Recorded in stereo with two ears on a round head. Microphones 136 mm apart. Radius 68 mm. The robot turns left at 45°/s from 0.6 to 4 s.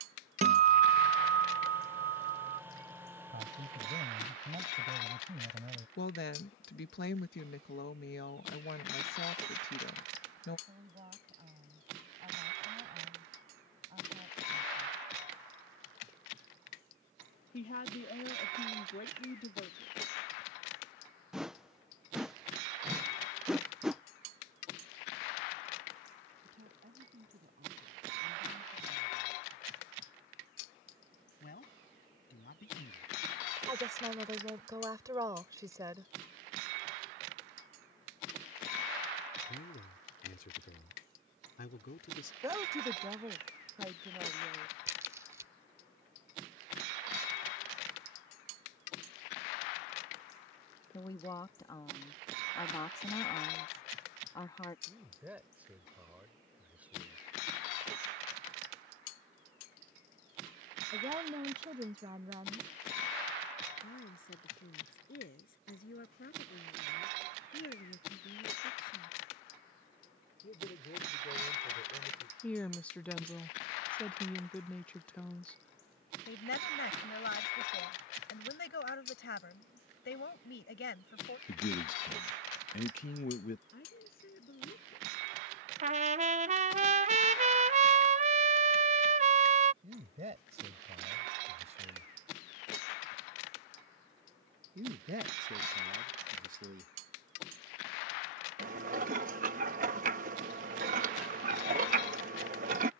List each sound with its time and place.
0.4 s a guitar: 45° right; by 2.6 s 135° right
3.3 s a man speaking: 115° right; by 5.9 s 150° right
6.0 s a woman speaking: 70° left (ahead or behind)
10.7 s a woman speaking: 35° right (ahead or behind)
17.5 s a woman speaking: 55° left (ahead or behind)
21.3 s a whoosh: 5° right (ahead or behind)
26.4 s a woman speaking: 55° right (ahead or behind)
31.4 s a man speaking: 60° left (ahead or behind)
33.7 s a woman speaking: 20° right (ahead or behind)
39.5 s a man speaking: 60° left (ahead or behind)
42.4 s a woman speaking: 20° right (ahead or behind)
44.9 s a crack: 20° right (ahead or behind)
50.9 s a woman speaking: 25° left (ahead or behind)
54.9 s a man speaking: 10° right (ahead or behind)
60.9 s a woman speaking: 30° right (ahead or behind)
63.8 s a woman speaking: 60° left (ahead or behind)
70.4 s a man speaking: 50° left (ahead or behind)
72.4 s a woman speaking: 10° left (ahead or behind)
76.3 s a woman speaking: 80° left
81.5 s a man speaking: 55° left (ahead or behind)
83.7 s a woman speaking: 65° left (ahead or behind)
85.8 s a trumpet: 45° right (ahead or behind)
89.8 s a man speaking: 45° right (ahead or behind)
94.8 s a man speaking: 55° right (ahead or behind)
98.6 s dishes clattering: 55° right (ahead or behind)